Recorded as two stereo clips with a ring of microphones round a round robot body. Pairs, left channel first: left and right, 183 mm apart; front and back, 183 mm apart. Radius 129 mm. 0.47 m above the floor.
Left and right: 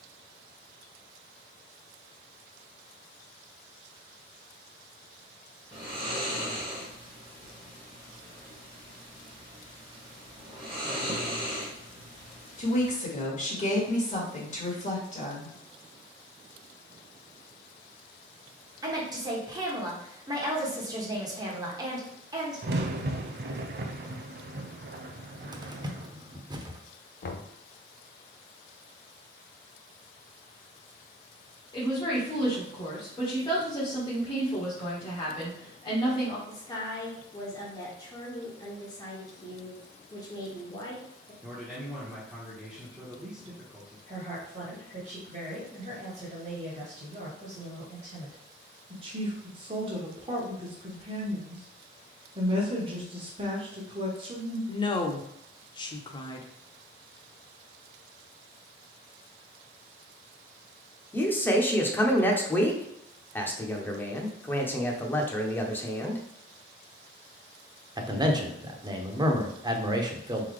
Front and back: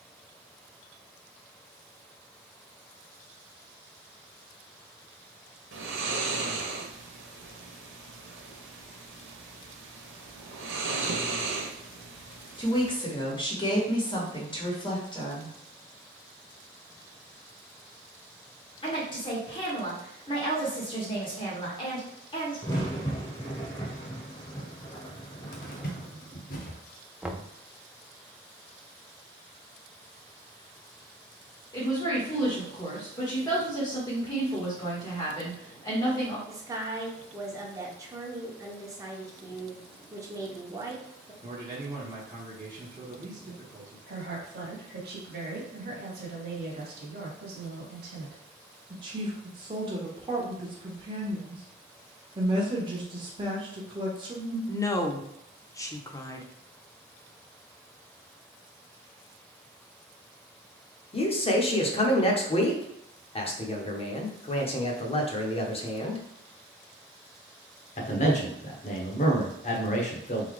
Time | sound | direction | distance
5.7 | snoring | 165° right | 0.9 m
12.6 | a woman speaking | 55° left | 1.9 m
18.8 | a woman speaking | 40° right | 1.5 m
22.6 | a crack | 75° right | 0.5 m
25.1 | a cupboard door | 30° right | 0.8 m
27.2 | knocking | 95° left | 0.6 m
31.7 | a woman speaking | 50° left | 1.5 m
36.5 | a woman speaking | 130° left | 1.0 m
41.4 | a man speaking | 170° right | 1.1 m
44.1 | a woman speaking | 145° right | 1.5 m
48.9 | a woman speaking | 130° right | 1.0 m
54.7 | a woman speaking | 55° left | 0.7 m
61.1 | a man speaking | 20° left | 1.0 m
68.0 | a man speaking | 30° right | 0.9 m